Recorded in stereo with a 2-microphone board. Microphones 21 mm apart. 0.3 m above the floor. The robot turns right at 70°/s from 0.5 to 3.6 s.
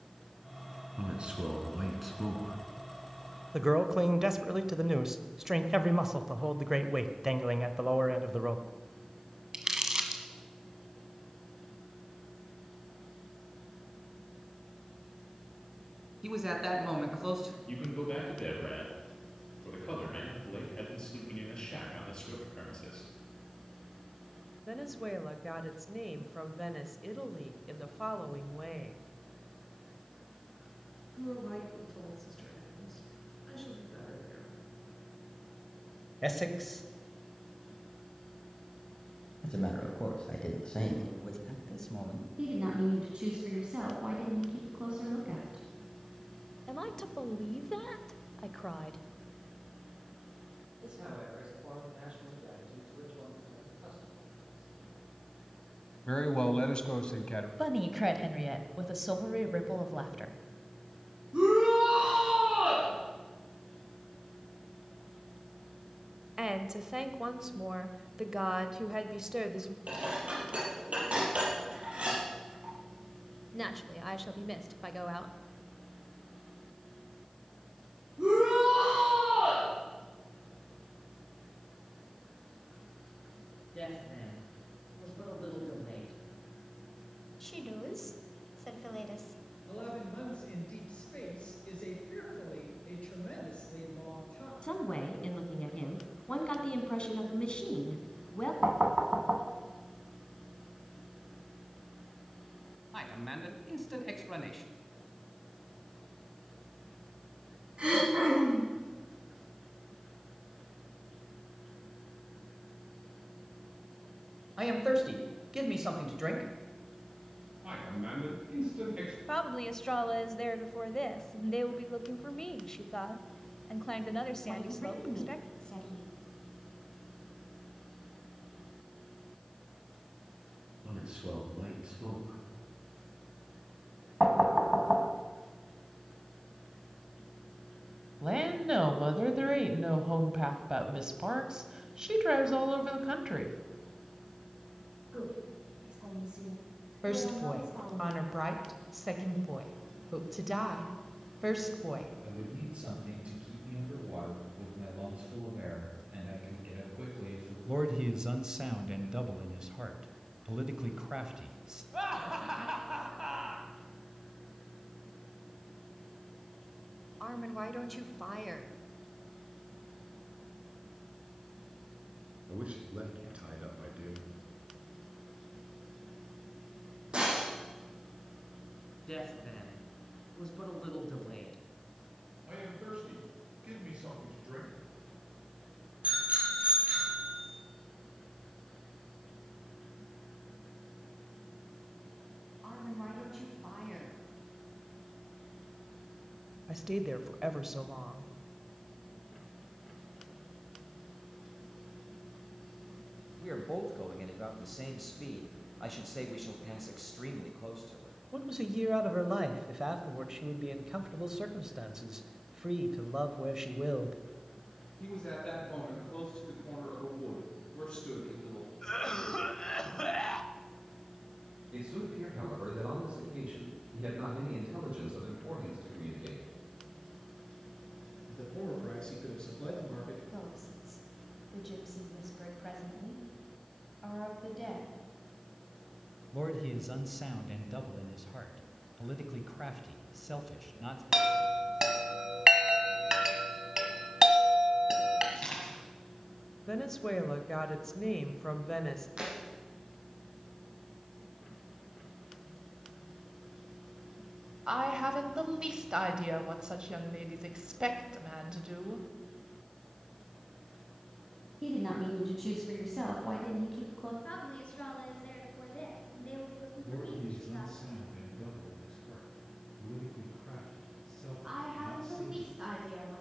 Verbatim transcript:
Let's swallow the white smoke. The girl, clinging desperately to the noose, strained every muscle to hold the great weight dangling at the lower end of the rope. He was at that moment close to... You can go back to bed, Brad. For the color man, Blake had been sleeping in a shack on the strip premises. Venezuela got its name from Venice, Italy, in the following way. You were rightly told, Sister Agnes. I shall do better here. Essex? As a matter of course, I did the same. It was at this moment. You did not mean you to choose for yourself. Why didn't you keep a closer lookout? Am I to believe that? I cried. This, however, is a form of national gratitude to which one becomes accustomed. Very well, let us go, Saint Catherine. Funny, cried Henriette, with a silvery ripple of laughter. And to thank once more the God who had bestowed this... Naturally, I shall be missed if I go out. Death, then, was but a little delayed. She does, said Philetus. Eleven months in deep space is a fearfully, a tremendously long time. Some way, in looking at him, one got the impression of a machine. Well... I demand an instant explanation. I am thirsty. Give me something to drink. I demand an instant explanation. Probably Estrella is there before this, and they will be looking for me, she thought, and climbed another sandy slope expecting. Let it swell white smoke. Land no, Mother, there ain't no home path about Miss Parks. She drives all over the country. Good, exclaimed Sue. First boy, honor bright. Second boy, hope to die. First boy. I would need something to keep me underwater with my lungs full of air, and I could get up quickly if... Lord, he is unsound and double in his heart, politically crafty. Armin, why don't you fire? I wish it left you tied up, I do. Death, then, was but a little delayed. I am thirsty. Give me something to drink. Armin, why don't you fire? I stayed there for ever so long. We are both going at about the same speed. I should say we shall pass extremely close to it. One was a year out of her life, if afterward she would be in comfortable circumstances, free to love where she willed. He was at that moment close to the corner of a wood, where stood a little... It soon appeared, however, that on this occasion he had not any intelligence of importance to communicate. At the former price he could have supplied the market. Philippsons, the gypsy whispered presently, are of the dead. Lord, he is unsound and double in his heart, politically crafty, selfish, not... Venezuela got its name from Venice. I haven't the least idea what such young ladies expect a man to do. He did not mean you to choose for yourself. Why didn't he keep a close? Probably Estrella is there before this, and they will be looking for me. He is unsound and double in his heart, politically crafty, selfish. I haven't the least idea what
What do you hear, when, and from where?
1.0 s a man speaking: 75° right, 3 m; by 2.6 s 35° left, 3 m
3.5 s a man speaking: 20° right (ahead or behind), 0.9 m
9.5 s crumpling: 30° right (ahead or behind), 1.5 m
16.2 s a man speaking: 20° right (ahead or behind), 2.5 m
17.7 s a man speaking: 40° left (ahead or behind), 5.5 m
24.7 s a woman speaking: 5° right (ahead or behind), 1.0 m
31.2 s a woman speaking: 10° left (ahead or behind), 4 m
36.2 s a man speaking: 5° left (ahead or behind), 1.3 m
39.4 s a man speaking: 40° left (ahead or behind), 1.6 m
41.0 s a man speaking: 20° left (ahead or behind), 1.9 m
42.4 s a woman speaking: 55° right (ahead or behind), 2.5 m
46.7 s a woman speaking: 20° left (ahead or behind), 0.9 m
50.8 s a man speaking: 70° right (ahead or behind), 7.5 m
56.1 s a man speaking: 45° left (ahead or behind), 1.5 m
57.6 s a woman speaking: 10° right (ahead or behind), 1.5 m
61.3 s a shout: 60° right (ahead or behind), 3.5 m
66.4 s a woman speaking: 25° right (ahead or behind), 1.0 m
69.9 s dishes clattering: 85° right, 6 m
73.5 s a woman speaking: centre (ahead or behind), 0.9 m
78.2 s a shout: 60° right (ahead or behind), 7.5 m
83.7 s a woman speaking: 25° left (ahead or behind), 5 m
87.4 s a woman speaking: 10° left (ahead or behind), 1.6 m
89.7 s a woman speaking: 75° left (ahead or behind), 5.5 m
94.6 s a woman speaking: 50° left (ahead or behind), 2 m
98.6 s knocking: 70° right (ahead or behind), 1.3 m
102.9 s a man speaking: centre (ahead or behind), 1.9 m
107.8 s throat clearing: 65° right (ahead or behind), 7 m
114.6 s a man speaking: 20° right (ahead or behind), 1.3 m
117.6 s a man speaking: 60° right (ahead or behind), 8 m
119.3 s a woman speaking: 25° left (ahead or behind), 1.0 m
124.4 s a woman speaking: 50° left (ahead or behind), 2.5 m
130.8 s a man speaking: 60° right (ahead or behind), 7 m
134.2 s knocking: 5° right (ahead or behind), 1.9 m
138.2 s a woman speaking: 35° right (ahead or behind), 1.4 m
145.1 s a woman speaking: 75° right (ahead or behind), 10 m
147.0 s a woman speaking: 5° right (ahead or behind), 1.2 m
152.2 s a man speaking: 80° right, 7 m
157.7 s a man speaking: 35° right (ahead or behind), 1.5 m
161.9 s laughter: 25° right (ahead or behind), 2.5 m
167.2 s a woman speaking: centre (ahead or behind), 1.2 m
172.5 s a man speaking: 75° right (ahead or behind), 3 m
177.1 s breaking glass: 60° right (ahead or behind), 9 m
179.1 s a woman speaking: 25° left (ahead or behind), 2.5 m
182.5 s a man speaking: 75° right (ahead or behind), 6 m
186.0 s a bicycle bell: 80° right, 5 m
192.6 s a woman speaking: 5° right (ahead or behind), 2.5 m
196.7 s a woman speaking: 20° right (ahead or behind), 0.9 m
203.4 s a man speaking: centre (ahead or behind), 1.2 m
208.3 s a man speaking: 25° right (ahead or behind), 1.3 m
215.0 s a man speaking: 40° left (ahead or behind), 4.5 m
218.8 s a cough: 30° left (ahead or behind), 1.1 m
221.7 s a man speaking: 85° right, 9.5 m
228.3 s a man speaking: 40° left (ahead or behind), 5 m
230.3 s a woman speaking: centre (ahead or behind), 2.0 m
236.3 s a man speaking: centre (ahead or behind), 1.6 m
241.1 s a chime: 30° right (ahead or behind), 1.8 m
245.3 s crushing: 45° left (ahead or behind), 6.5 m
246.7 s a woman speaking: 20° left (ahead or behind), 1.1 m
249.2 s breaking glass: 55° right (ahead or behind), 6.5 m
254.7 s a woman speaking: 40° right (ahead or behind), 1.6 m
261.6 s a woman speaking: centre (ahead or behind), 2.5 m
264.2 s a woman speaking: 65° left (ahead or behind), 4 m
266.8 s a man speaking: 15° left (ahead or behind), 4 m
271.4 s a woman speaking: 35° right (ahead or behind), 3 m